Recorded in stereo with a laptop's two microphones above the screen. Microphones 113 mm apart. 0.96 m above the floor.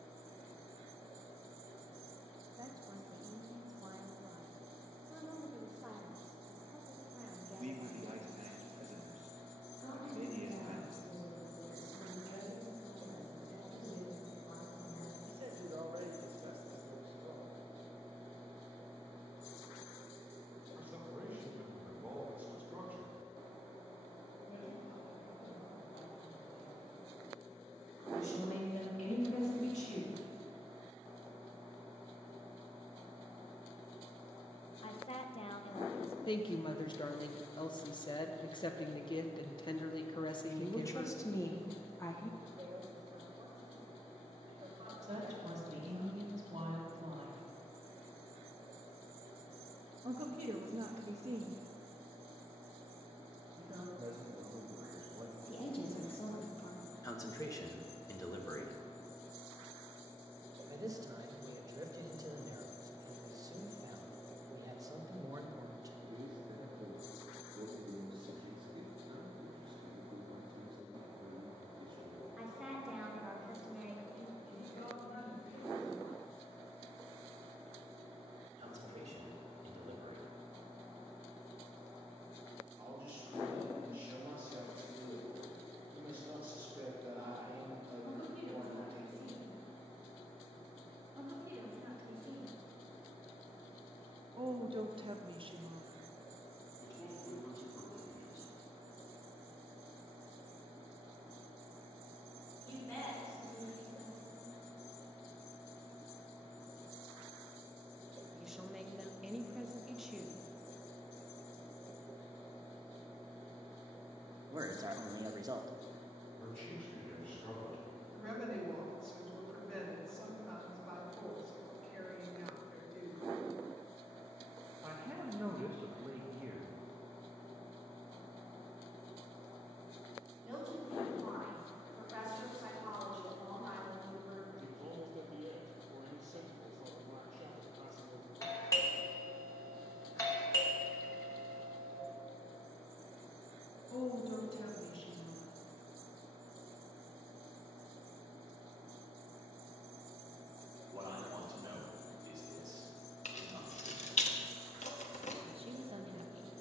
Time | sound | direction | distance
2.6 | a woman speaking | 30° right (ahead or behind) | 0.9 m
5.1 | a woman speaking | 5° right (ahead or behind) | 0.6 m
7.6 | a man speaking | 70° right (ahead or behind) | 1.0 m
9.8 | a woman speaking | 40° left (ahead or behind) | 3.5 m
15.2 | a man speaking | 50° right (ahead or behind) | 0.9 m
20.8 | a man speaking | 15° right (ahead or behind) | 1.4 m
24.5 | a woman speaking | 75° left (ahead or behind) | 3.5 m
28.1 | a woman speaking | 75° left (ahead or behind) | 2 m
34.8 | a woman speaking | 50° left (ahead or behind) | 0.6 m
36.3 | a woman speaking | 40° left (ahead or behind) | 0.6 m
40.4 | a woman speaking | 25° left (ahead or behind) | 0.7 m
42.4 | a woman speaking | 60° right (ahead or behind) | 1.4 m
45.0 | a woman speaking | 70° right (ahead or behind) | 1.6 m
50.0 | a woman speaking | 65° right (ahead or behind) | 0.7 m
53.6 | a man speaking | 35° right (ahead or behind) | 0.7 m
55.5 | a woman speaking | 45° left (ahead or behind) | 1.2 m
57.0 | a man speaking | 30° left (ahead or behind) | 0.8 m
60.7 | a man speaking | 30° right (ahead or behind) | 1.0 m
66.0 | a man speaking | 45° right (ahead or behind) | 1.5 m
72.4 | a woman speaking | 5° right (ahead or behind) | 1.3 m
74.1 | a man speaking | 80° left | 3.5 m
78.6 | a man speaking | 70° right (ahead or behind) | 1.6 m
82.8 | a man speaking | 15° right (ahead or behind) | 2.5 m
88.0 | a woman speaking | 60° left (ahead or behind) | 3.5 m
91.2 | a woman speaking | 20° right (ahead or behind) | 1.5 m
94.4 | a woman speaking | 45° right (ahead or behind) | 0.6 m
96.8 | a man speaking | 30° left (ahead or behind) | 1.8 m
102.6 | a woman speaking | 25° left (ahead or behind) | 3 m
108.3 | a woman speaking | 5° right (ahead or behind) | 0.5 m
114.5 | a man speaking | 30° right (ahead or behind) | 0.8 m
116.4 | a man speaking | 10° left (ahead or behind) | 3.5 m
118.1 | a woman speaking | 5° left (ahead or behind) | 1.8 m
124.8 | a man speaking | 20° right (ahead or behind) | 0.5 m
130.4 | a woman speaking | 5° right (ahead or behind) | 2.5 m
134.5 | a man speaking | 75° right (ahead or behind) | 1.2 m
138.4 | a doorbell | 25° left (ahead or behind) | 1.2 m
143.9 | a woman speaking | 45° left (ahead or behind) | 2 m
150.9 | a man speaking | 35° right (ahead or behind) | 1.7 m
153.2 | keys jangling | 75° left (ahead or behind) | 0.7 m
155.4 | a woman speaking | 50° right (ahead or behind) | 0.8 m